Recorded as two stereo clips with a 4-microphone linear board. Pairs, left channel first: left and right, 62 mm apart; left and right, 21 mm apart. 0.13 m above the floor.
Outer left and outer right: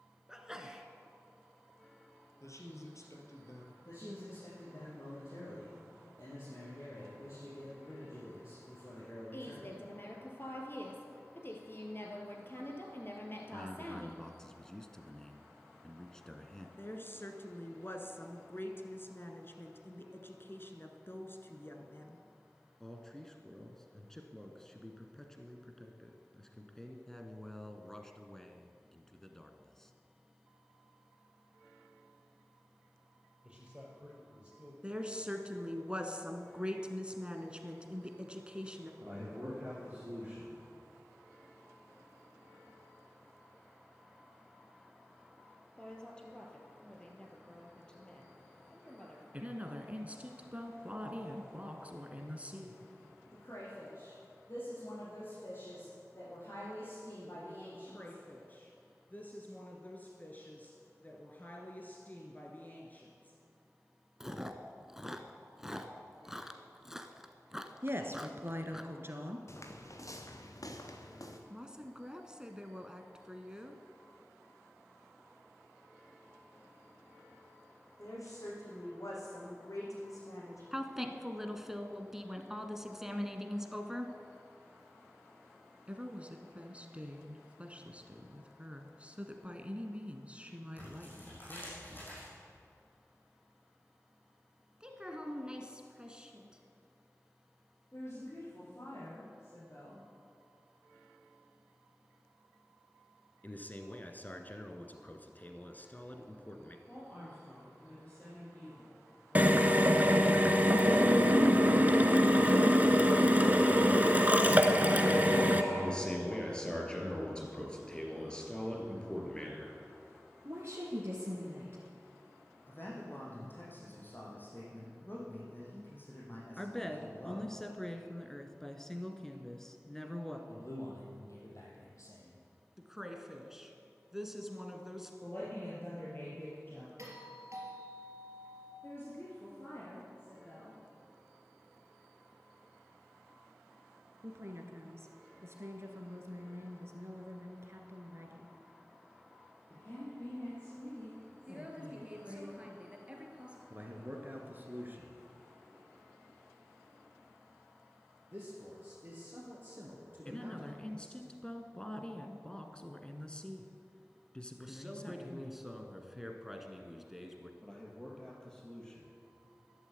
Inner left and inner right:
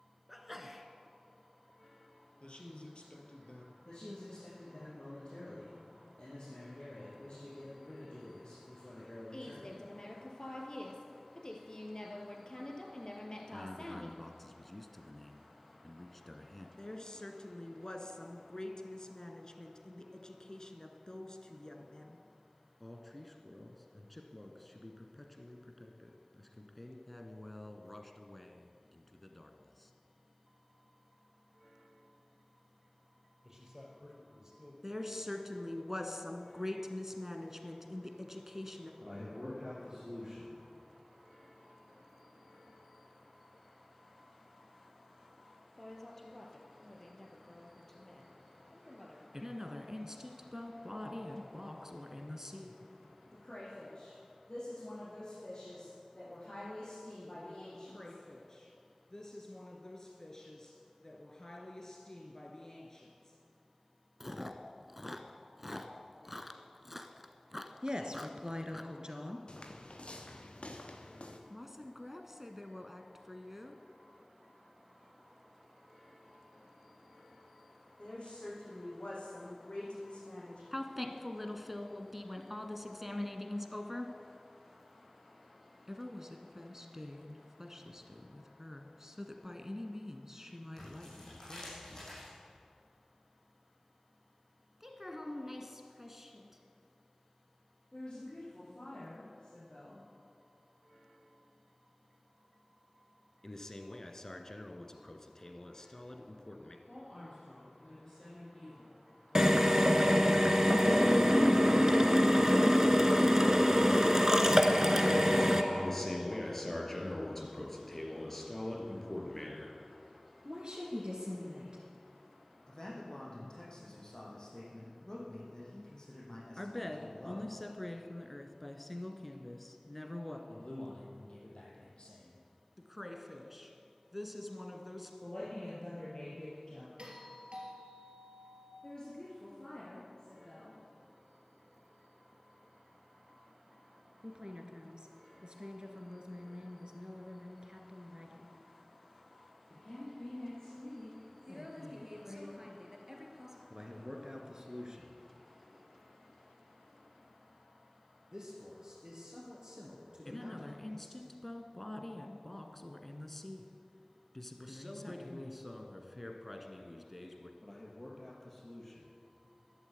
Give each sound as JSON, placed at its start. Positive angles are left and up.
{"t": 0.3, "sound": "a sneeze", "side_deg": -10, "distance_m": 1.4}
{"t": 2.4, "sound": "a man speaking", "side_deg": 60, "distance_m": 2.5}
{"t": 3.9, "sound": "a man speaking", "side_deg": 65, "distance_m": 4.5}
{"t": 9.3, "sound": "a woman speaking", "side_deg": 40, "distance_m": 2.5}
{"t": 13.5, "sound": "a man speaking", "side_deg": 10, "distance_m": 1.1}
{"t": 16.8, "sound": "a woman speaking", "side_deg": 40, "distance_m": 1.4}
{"t": 22.8, "sound": "a man speaking", "side_deg": 10, "distance_m": 1.2}
{"t": 27.1, "sound": "a man speaking", "side_deg": 10, "distance_m": 1.1}
{"t": 33.4, "sound": "a man speaking", "side_deg": -15, "distance_m": 4.5}
{"t": 34.8, "sound": "a woman speaking", "side_deg": -20, "distance_m": 1.2}
{"t": 39.0, "sound": "a man speaking", "side_deg": -30, "distance_m": 5.5}
{"t": 45.8, "sound": "a woman speaking", "side_deg": 15, "distance_m": 3.0}
{"t": 49.3, "sound": "a woman speaking", "side_deg": -25, "distance_m": 1.5}
{"t": 53.3, "sound": "a woman speaking", "side_deg": 60, "distance_m": 4.5}
{"t": 57.8, "sound": "a woman speaking", "side_deg": 30, "distance_m": 1.7}
{"t": 64.2, "sound": "chewing", "side_deg": -5, "distance_m": 0.9}
{"t": 67.8, "sound": "a woman speaking", "side_deg": -45, "distance_m": 1.7}
{"t": 69.5, "sound": "footsteps", "side_deg": 55, "distance_m": 2.0}
{"t": 71.5, "sound": "a woman speaking", "side_deg": -15, "distance_m": 1.0}
{"t": 78.0, "sound": "a woman speaking", "side_deg": 75, "distance_m": 6.0}
{"t": 80.7, "sound": "a woman speaking", "side_deg": -5, "distance_m": 1.1}
{"t": 85.9, "sound": "a woman speaking", "side_deg": -20, "distance_m": 1.3}
{"t": 90.8, "sound": "tearing paper", "side_deg": 35, "distance_m": 6.0}
{"t": 94.8, "sound": "a woman speaking", "side_deg": -15, "distance_m": 1.6}
{"t": 97.9, "sound": "a woman speaking", "side_deg": 50, "distance_m": 5.5}
{"t": 103.4, "sound": "a man speaking", "side_deg": 30, "distance_m": 1.3}
{"t": 106.9, "sound": "a woman speaking", "side_deg": 25, "distance_m": 5.0}
{"t": 109.3, "sound": "a drill", "side_deg": -30, "distance_m": 1.0}
{"t": 115.8, "sound": "a man speaking", "side_deg": 15, "distance_m": 3.0}
{"t": 120.5, "sound": "a woman speaking", "side_deg": -45, "distance_m": 2.5}
{"t": 122.7, "sound": "a man speaking", "side_deg": 35, "distance_m": 4.5}
{"t": 126.6, "sound": "a woman speaking", "side_deg": 10, "distance_m": 1.4}
{"t": 130.5, "sound": "a man speaking", "side_deg": 60, "distance_m": 4.5}
{"t": 132.8, "sound": "a woman speaking", "side_deg": -5, "distance_m": 1.6}
{"t": 135.2, "sound": "a woman speaking", "side_deg": 35, "distance_m": 3.5}
{"t": 137.0, "sound": "a doorbell", "side_deg": -55, "distance_m": 3.5}
{"t": 138.8, "sound": "a woman speaking", "side_deg": 40, "distance_m": 3.0}
{"t": 144.2, "sound": "a woman speaking", "side_deg": -50, "distance_m": 1.9}
{"t": 149.7, "sound": "a woman speaking", "side_deg": 35, "distance_m": 4.5}
{"t": 151.5, "sound": "a woman speaking", "side_deg": -20, "distance_m": 2.5}
{"t": 153.7, "sound": "a man speaking", "side_deg": -35, "distance_m": 2.0}
{"t": 158.3, "sound": "a man speaking", "side_deg": -35, "distance_m": 3.0}
{"t": 160.2, "sound": "a woman speaking", "side_deg": 15, "distance_m": 1.2}
{"t": 164.6, "sound": "a man speaking", "side_deg": -5, "distance_m": 1.5}
{"t": 167.6, "sound": "a man speaking", "side_deg": 15, "distance_m": 3.5}